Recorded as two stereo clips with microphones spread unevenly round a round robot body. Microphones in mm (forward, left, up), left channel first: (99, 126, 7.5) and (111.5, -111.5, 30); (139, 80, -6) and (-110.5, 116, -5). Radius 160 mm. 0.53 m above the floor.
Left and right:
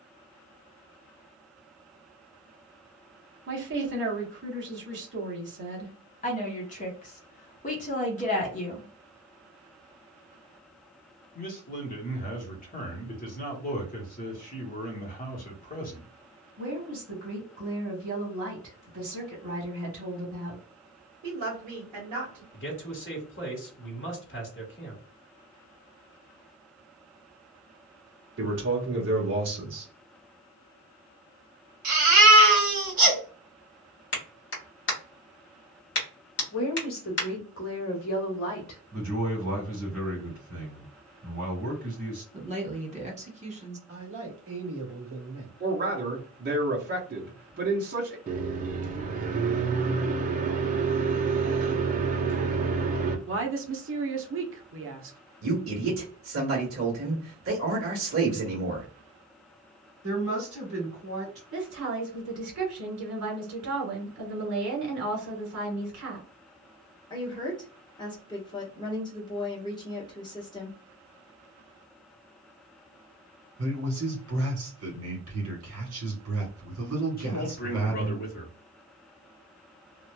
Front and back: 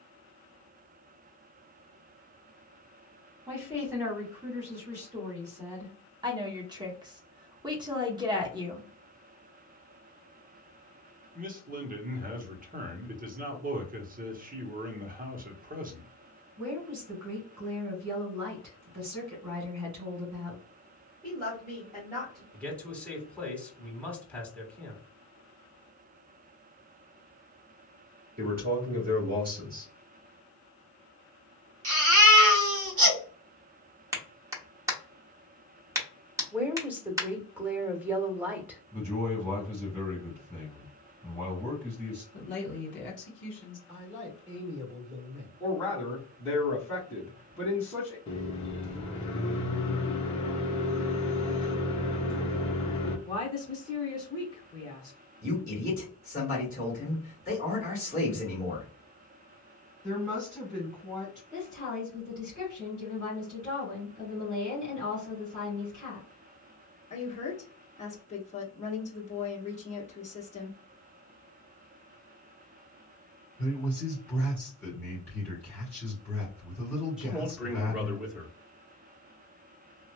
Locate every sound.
3.5 s a woman speaking: 110° right, 1.0 m
6.2 s a woman speaking: 110° left, 0.9 m
11.3 s a man speaking: 125° left, 0.8 m
16.6 s a woman speaking: 150° right, 1.7 m
21.2 s a woman speaking: 95° right, 1.3 m
22.5 s a man speaking: 75° left, 1.5 m
28.4 s a man speaking: 130° right, 1.3 m
31.8 s a baby crying: 150° right, 1.3 m
34.1 s a clap: 95° left, 1.0 m
36.5 s a woman speaking: 90° left, 1.2 m
38.9 s a man speaking: 125° right, 1.7 m
42.3 s a woman speaking: 30° right, 1.2 m
43.9 s a man speaking: 110° right, 1.6 m
45.6 s a man speaking: 85° right, 0.8 m
48.3 s a microwave: 55° right, 0.7 m
53.3 s a woman speaking: 80° right, 0.8 m
55.4 s a man speaking: 105° right, 1.4 m
60.0 s a woman speaking: 125° right, 1.7 m
61.5 s a woman speaking: 90° right, 1.6 m
67.1 s a woman speaking: 40° left, 1.2 m
73.6 s a man speaking: 95° right, 2.0 m
77.2 s a man speaking: 85° left, 1.3 m